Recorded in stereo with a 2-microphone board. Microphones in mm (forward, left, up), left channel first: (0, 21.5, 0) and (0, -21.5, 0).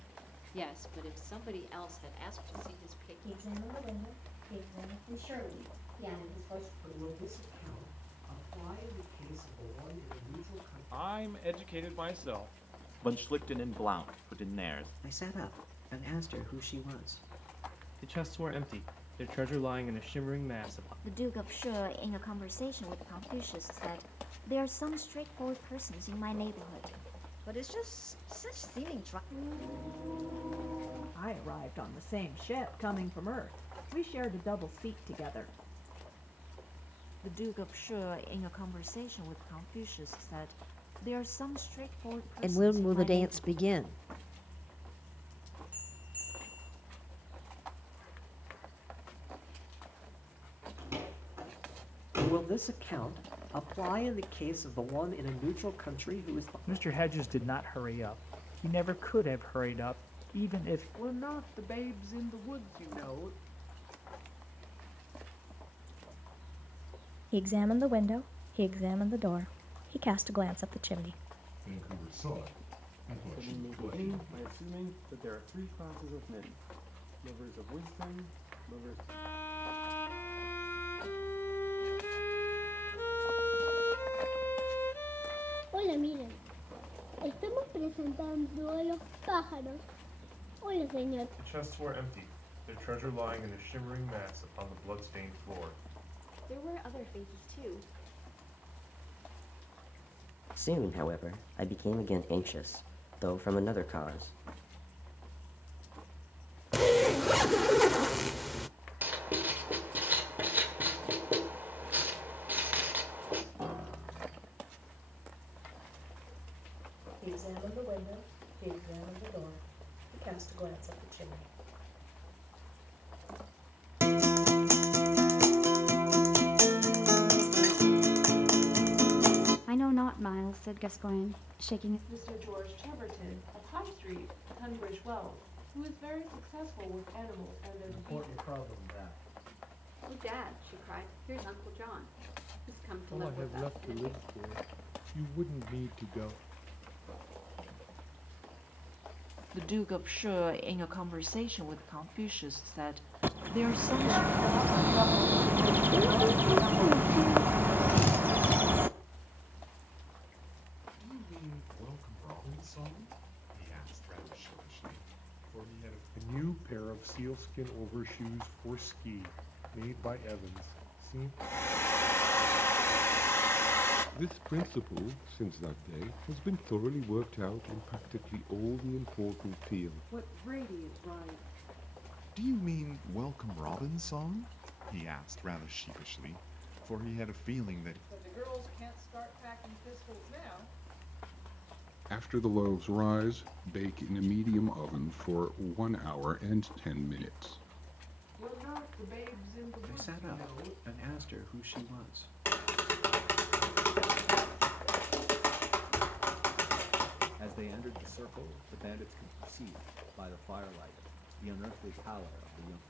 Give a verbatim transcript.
Yes, but if somebody else had asked to see his He picture. examined the window, he examined Shirley, and his voice. But would this account apply in the case of the one in the neutral country? I'm educated myself. Von Schlichten and Blount put in theirs. I sat up and asked her who she was. The chests were empty, their treasure lying in a shimmering mass upon. The Duke of Shi, in a conversation with Confucius, said, "There are some straightforward persons in my neighborhood." But it's just such seeming tr- I arrived on the same ship coming from Earth. We shared a double seat together. The Duke of Shi, in a conversation with Confucius, said, "There are some straightforward persons." And when will the dance begin? Will this account apply in the case of the one in a neutral country who is... Mister Hedges did not hurry up. He never could have hurried up, even if... We're not the babes in the woods, you know. He examined the window, he examined the door, he cast a glance up the chimney. Vancouver saw it. But we may begin by assuming that there are three classes of men. Lovers of wisdom, lovers... Hola, miren. Estamos presentando a los pájaros. Hola, señor. The chests were empty, their treasure lying in a shimmering mass upon the blood-stained floor. There were other faces, too. Soon, however, I became again anxious, though from another cause. He examined the window, he examined the door, he cast a glance up the chimney. I know not, Miles, said Gascoigne, shaking his... Mister George Treverton, of High Street, Tunbridge Wells, who is very successful with animals and their diseases. Report your problem back. Oh, Dad, she cried, here's Uncle John. He's come to live with us. All I have left to live for. You wouldn't need to go. The Duke of Shi, in a conversation with Confucius, said, "There are some..." Do you mean Welcome Robinson? He asked rather sheepishly, for he had a... a new pair of sealskin overshoes for ski, made by Evans. See? This principle, since that day, has been thoroughly worked out in practically all the important fields. What radiant rhyme! Do you mean Welcome Robinson? He asked rather sheepishly, for he had a feeling that... But the girls can't start packing pistols now. After the loaves rise, bake in a medium oven for one hour and ten minutes. We're not the babes in the woods, I sat up know. and asked her who she was. As they entered the circle, the bandits could perceive, by the firelight, the unearthly pallor of the young...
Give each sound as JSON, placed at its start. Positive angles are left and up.
{"t": 0.5, "sound": "a woman speaking", "side_deg": 20, "distance_m": 2.0}
{"t": 3.2, "sound": "a woman speaking", "side_deg": -45, "distance_m": 5.0}
{"t": 5.1, "sound": "a woman speaking", "side_deg": -75, "distance_m": 6.5}
{"t": 6.8, "sound": "a man speaking", "side_deg": -70, "distance_m": 9.0}
{"t": 10.9, "sound": "a man speaking", "side_deg": -25, "distance_m": 1.5}
{"t": 13.0, "sound": "a man speaking", "side_deg": 35, "distance_m": 1.2}
{"t": 15.0, "sound": "a man speaking", "side_deg": 70, "distance_m": 2.5}
{"t": 18.0, "sound": "a man speaking", "side_deg": 0, "distance_m": 1.0}
{"t": 21.0, "sound": "a woman speaking", "side_deg": 55, "distance_m": 1.4}
{"t": 27.5, "sound": "a woman speaking", "side_deg": 20, "distance_m": 1.4}
{"t": 29.3, "sound": "singing", "side_deg": -55, "distance_m": 8.5}
{"t": 31.1, "sound": "a woman speaking", "side_deg": 55, "distance_m": 1.3}
{"t": 37.2, "sound": "a woman speaking", "side_deg": 60, "distance_m": 0.9}
{"t": 42.4, "sound": "a woman speaking", "side_deg": 25, "distance_m": 0.6}
{"t": 45.7, "sound": "a bell", "side_deg": -30, "distance_m": 7.0}
{"t": 50.8, "sound": "a door slam", "side_deg": -70, "distance_m": 6.5}
{"t": 52.2, "sound": "a man speaking", "side_deg": 45, "distance_m": 1.9}
{"t": 56.7, "sound": "a man speaking", "side_deg": 80, "distance_m": 0.8}
{"t": 61.0, "sound": "a woman speaking", "side_deg": 65, "distance_m": 1.8}
{"t": 67.3, "sound": "a woman speaking", "side_deg": -45, "distance_m": 0.6}
{"t": 71.7, "sound": "a man speaking", "side_deg": -30, "distance_m": 8.0}
{"t": 73.4, "sound": "a man speaking", "side_deg": -65, "distance_m": 1.7}
{"t": 79.1, "sound": "a violin", "side_deg": 50, "distance_m": 1.0}
{"t": 85.7, "sound": "a child speaking", "side_deg": -35, "distance_m": 0.9}
{"t": 91.4, "sound": "a man speaking", "side_deg": -60, "distance_m": 4.5}
{"t": 96.5, "sound": "a woman speaking", "side_deg": 30, "distance_m": 2.5}
{"t": 100.6, "sound": "a man speaking", "side_deg": 55, "distance_m": 1.1}
{"t": 106.7, "sound": "a zipper", "side_deg": 0, "distance_m": 0.7}
{"t": 109.0, "sound": "writing", "side_deg": -40, "distance_m": 2.5}
{"t": 113.6, "sound": "a piano", "side_deg": -55, "distance_m": 6.5}
{"t": 117.2, "sound": "a woman speaking", "side_deg": -75, "distance_m": 5.5}
{"t": 124.0, "sound": "a guitar", "side_deg": -70, "distance_m": 1.0}
{"t": 129.7, "sound": "a woman speaking", "side_deg": 25, "distance_m": 1.1}
{"t": 132.1, "sound": "a woman speaking", "side_deg": -25, "distance_m": 6.5}
{"t": 137.8, "sound": "a man speaking", "side_deg": 65, "distance_m": 5.0}
{"t": 140.1, "sound": "a woman speaking", "side_deg": -40, "distance_m": 3.5}
{"t": 143.1, "sound": "a man speaking", "side_deg": 5, "distance_m": 0.8}
{"t": 149.5, "sound": "a woman speaking", "side_deg": -30, "distance_m": 1.3}
{"t": 153.2, "sound": "a bird", "side_deg": -50, "distance_m": 0.7}
{"t": 157.9, "sound": "a drill", "side_deg": 40, "distance_m": 2.5}
{"t": 161.0, "sound": "a man speaking", "side_deg": 0, "distance_m": 4.5}
{"t": 166.2, "sound": "a man speaking", "side_deg": 55, "distance_m": 1.2}
{"t": 171.4, "sound": "a hair dryer", "side_deg": 65, "distance_m": 1.4}
{"t": 174.2, "sound": "a man speaking", "side_deg": 30, "distance_m": 0.6}
{"t": 180.1, "sound": "a woman speaking", "side_deg": 25, "distance_m": 2.5}
{"t": 182.4, "sound": "a man speaking", "side_deg": 20, "distance_m": 0.9}
{"t": 188.1, "sound": "a woman speaking", "side_deg": 20, "distance_m": 5.0}
{"t": 192.1, "sound": "a man speaking", "side_deg": 0, "distance_m": 0.5}
{"t": 198.4, "sound": "a woman speaking", "side_deg": -40, "distance_m": 9.0}
{"t": 199.9, "sound": "a man speaking", "side_deg": -45, "distance_m": 1.6}
{"t": 202.4, "sound": "tapping", "side_deg": 55, "distance_m": 2.0}
{"t": 207.4, "sound": "a man speaking", "side_deg": -60, "distance_m": 1.4}